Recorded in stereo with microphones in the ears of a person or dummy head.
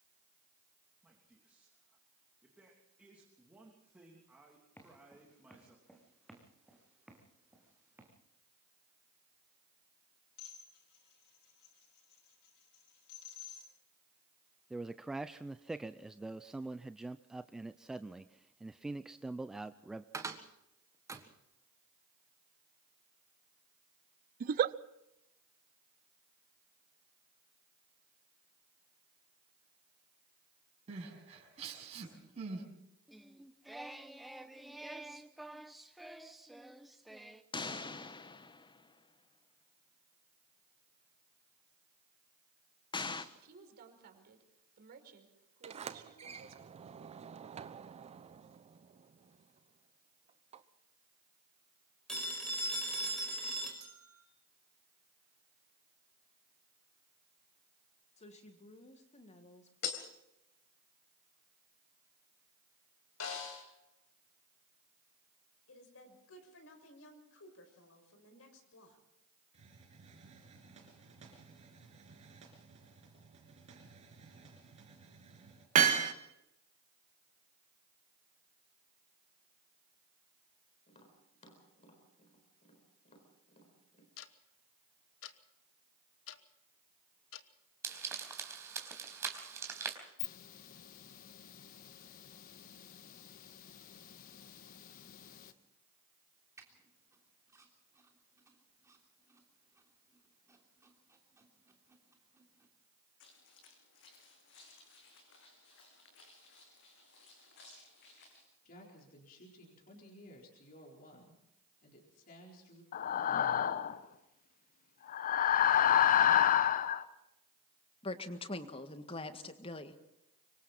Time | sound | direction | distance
1.0 | a man speaking | 10° right (ahead or behind) | 3 m
4.8 | footsteps | 15° left (ahead or behind) | 4.5 m
10.4 | dishes clattering | 75° left (ahead or behind) | 10 m
14.7 | a man speaking | 5° right (ahead or behind) | 0.5 m
20.1 | a cupboard door | 15° right (ahead or behind) | 1.5 m
24.4 | a giggle | 50° right (ahead or behind) | 0.6 m
30.9 | crying | 35° right (ahead or behind) | 6 m
33.1 | singing | centre (ahead or behind) | 1.0 m
37.5 | a pop | 25° left (ahead or behind) | 1.1 m
43.4 | a woman speaking | 55° right (ahead or behind) | 5 m
45.6 | a sliding door | 35° right (ahead or behind) | 0.9 m
52.1 | a phone ringing | 5° left (ahead or behind) | 6 m
53.8 | a bell | 55° right (ahead or behind) | 3.5 m
58.2 | a woman speaking | 35° left (ahead or behind) | 1.9 m
59.8 | breaking glass | 55° left (ahead or behind) | 3 m
63.2 | a snare drum | 85° left | 6 m
65.7 | a woman speaking | 80° left | 6 m
69.5 | a hiss | 40° right (ahead or behind) | 4 m
75.8 | hammering | 45° right (ahead or behind) | 1.6 m
80.9 | tapping | 35° left (ahead or behind) | 4 m
84.2 | ticking | 75° left (ahead or behind) | 1.2 m
87.8 | frying | 15° right (ahead or behind) | 3.5 m
90.2 | a hiss | 55° left (ahead or behind) | 1.4 m
96.6 | a squeak | 15° right (ahead or behind) | 3.5 m
103.2 | footsteps | 70° left (ahead or behind) | 4.5 m
108.7 | a woman speaking | 50° left (ahead or behind) | 4.5 m
112.9 | breathing | 50° left (ahead or behind) | 1.0 m
118.0 | a woman speaking | 30° left (ahead or behind) | 1.7 m